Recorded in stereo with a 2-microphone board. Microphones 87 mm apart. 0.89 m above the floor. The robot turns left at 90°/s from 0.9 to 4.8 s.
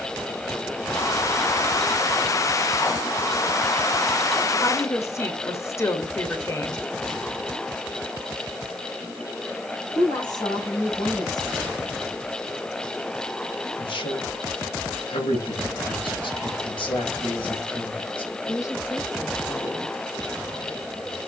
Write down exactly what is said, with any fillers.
Hide and go seek is still my favorite game. Who last saw the new games? I'm sure everything is exactly as I planned. It was a great one.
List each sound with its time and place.
4.6 s a woman speaking: 50° left (ahead or behind), 1.9 m; by 6.9 s 35° left (ahead or behind), 1.9 m
9.9 s a woman speaking: 55° left (ahead or behind), 4.5 m
13.8 s a man speaking: 75° left (ahead or behind), 3.5 m
18.3 s a woman speaking: 40° left (ahead or behind), 4.5 m